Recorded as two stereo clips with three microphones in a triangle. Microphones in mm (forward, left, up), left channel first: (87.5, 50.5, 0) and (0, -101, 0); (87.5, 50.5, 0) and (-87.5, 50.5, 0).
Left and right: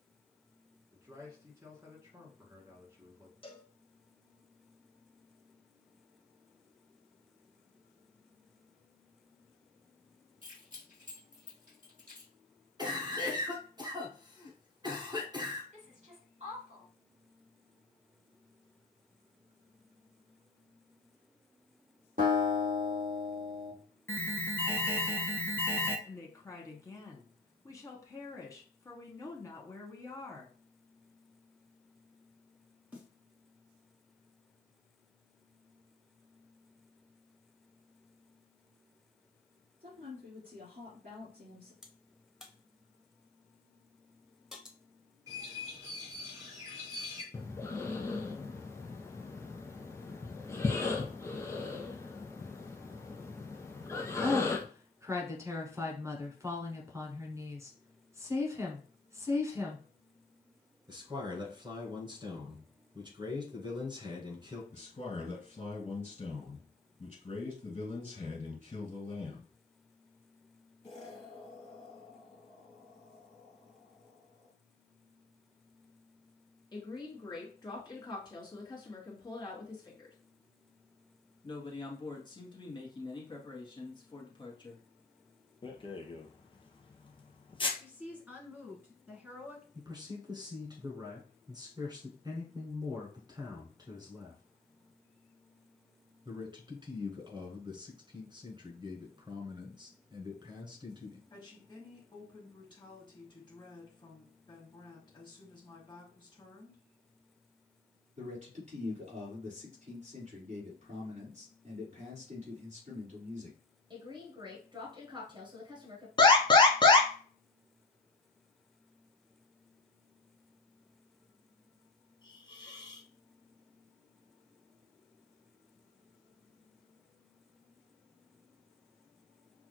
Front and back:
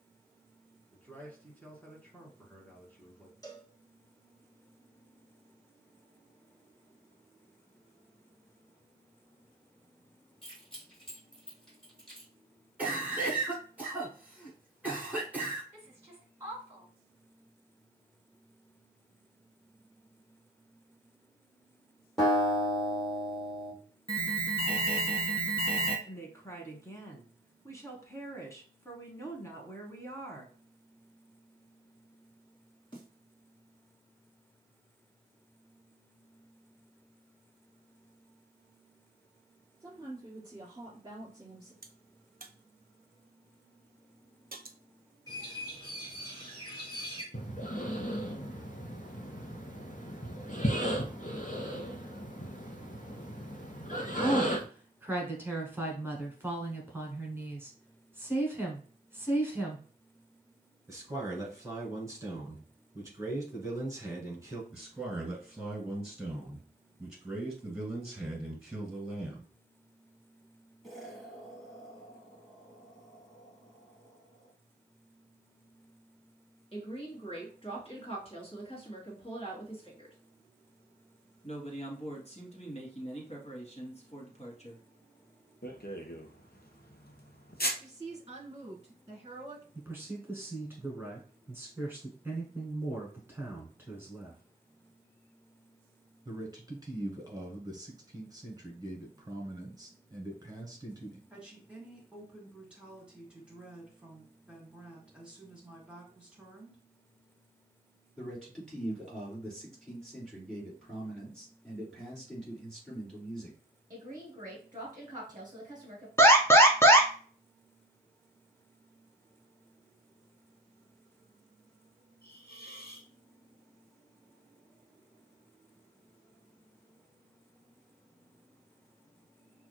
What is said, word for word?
The driest details had a charm for her now that she was looking. This is just awful. And they cried again, "We shall perish, for we know not where we are." Sometimes we would see a hawk balancing himself. Cried the terrified mother, falling upon her knees. "Save him! Save him!" The squire let fly one stone, which grazed the villain's head and killed. The squire let fly one stone, which grazed the villain's head and killed the lamb. A green grape dropped in a cocktail so the customer could pull it out with his fingers. Nobody on board seemed to be making any preparations for departure. Okay, go. He sees unmoved the heroic. He perceived the sea to the right and scarcely anything more of the town to his left. The recitative of the sixteenth century gave it prominence, and it passed into... Had she any open brutality to dread from Van Brandt as soon as my back was turned? The recitative of the sixteenth century gave it prominence, and it passed into instrumental music. A green grape dropped in a cocktail so the customer could...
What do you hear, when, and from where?
0.9 s a man speaking: 70° right, 1.4 m
3.4 s a cowbell: 45° left, 0.9 m
10.4 s keys jangling: 85° right, 3 m
12.8 s a cough: 115° right, 1.1 m
15.7 s a woman speaking: 115° right, 2 m
22.2 s a guitar: 90° right, 2.5 m
24.1 s an alarm: 10° right, 0.9 m
26.1 s a woman speaking: 35° left, 1.1 m
32.9 s a snare drum: 45° right, 1.6 m
39.8 s a woman speaking: 115° right, 2.5 m
41.8 s a crack: 155° left, 0.6 m
45.3 s a bird: 60° right, 2.5 m
47.3 s breathing: 10° right, 0.9 m
54.2 s a woman speaking: 135° right, 1.1 m
60.9 s a man speaking: 130° right, 1.4 m
64.7 s a man speaking: 100° left, 1.7 m
70.8 s an explosion: 90° left, 1.9 m
76.7 s a woman speaking: 15° left, 1.7 m
81.4 s a man speaking: 15° left, 1.4 m
85.6 s a rattle: straight ahead, 0.8 m
87.8 s a woman speaking: 165° left, 1.3 m
89.8 s a man speaking: 125° right, 1.1 m
96.2 s a man speaking: 140° right, 1.2 m
101.3 s a woman speaking: 100° left, 1.7 m
108.2 s a man speaking: 85° right, 2.5 m
113.9 s a woman speaking: 145° right, 1.2 m
116.2 s an alarm: 55° left, 0.8 m
122.2 s a hiss: 5° right, 1.1 m